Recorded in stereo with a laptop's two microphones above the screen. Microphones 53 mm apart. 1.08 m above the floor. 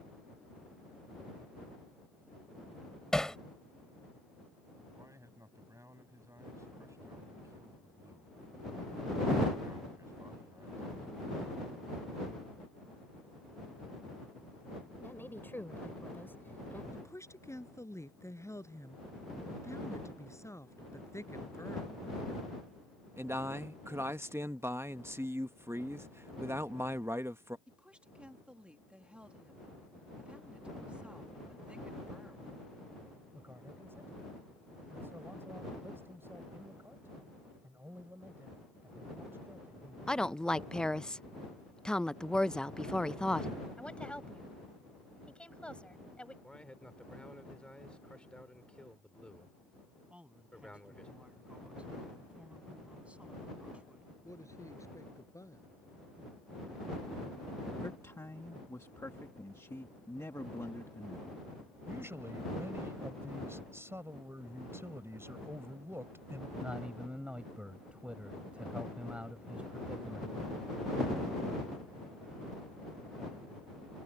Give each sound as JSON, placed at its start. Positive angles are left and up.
{"t": 3.1, "sound": "hammering", "side_deg": 10}
{"t": 5.0, "sound": "a man speaking", "side_deg": -75}
{"t": 15.0, "sound": "a woman speaking", "side_deg": 40}
{"t": 16.9, "sound": "a woman speaking", "side_deg": 65}
{"t": 23.2, "sound": "a man speaking", "side_deg": -55}
{"t": 27.7, "sound": "a woman speaking", "side_deg": -20}
{"t": 33.3, "sound": "a man speaking", "side_deg": -45}
{"t": 40.1, "sound": "a woman speaking", "side_deg": 15}
{"t": 43.8, "sound": "a woman speaking", "side_deg": 20}
{"t": 46.4, "sound": "a man speaking", "side_deg": 20}
{"t": 50.1, "sound": "a man speaking", "side_deg": -20}
{"t": 54.2, "sound": "a man speaking", "side_deg": 80}
{"t": 57.8, "sound": "a man speaking", "side_deg": 65}
{"t": 61.9, "sound": "a man speaking", "side_deg": -55}
{"t": 66.6, "sound": "a man speaking", "side_deg": -25}